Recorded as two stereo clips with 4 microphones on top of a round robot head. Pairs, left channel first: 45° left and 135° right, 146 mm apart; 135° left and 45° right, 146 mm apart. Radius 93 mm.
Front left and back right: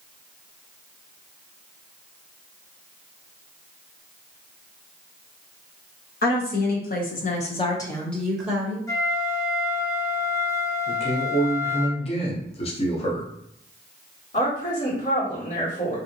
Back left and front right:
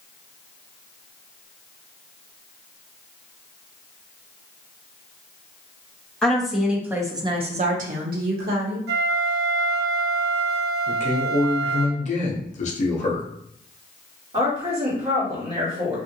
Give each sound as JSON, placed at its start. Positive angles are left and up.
{"t": 6.2, "sound": "a woman speaking", "azimuth_deg": 50, "distance_m": 1.2}
{"t": 8.9, "sound": "a flute", "azimuth_deg": -30, "distance_m": 1.0}
{"t": 10.9, "sound": "a man speaking", "azimuth_deg": 95, "distance_m": 0.7}
{"t": 14.3, "sound": "a woman speaking", "azimuth_deg": 5, "distance_m": 1.9}